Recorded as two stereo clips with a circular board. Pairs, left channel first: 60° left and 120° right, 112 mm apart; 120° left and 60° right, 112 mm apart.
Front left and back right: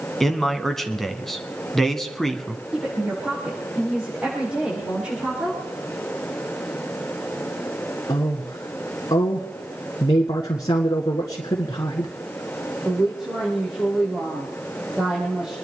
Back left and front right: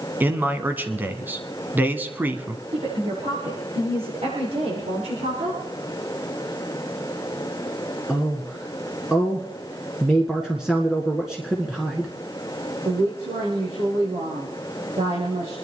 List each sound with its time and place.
0.2 s a man speaking: 25° right, 1.3 m
2.7 s a woman speaking: 40° right, 8 m
8.1 s a man speaking: 25° left, 1.8 m
12.8 s a woman speaking: 35° right, 4.5 m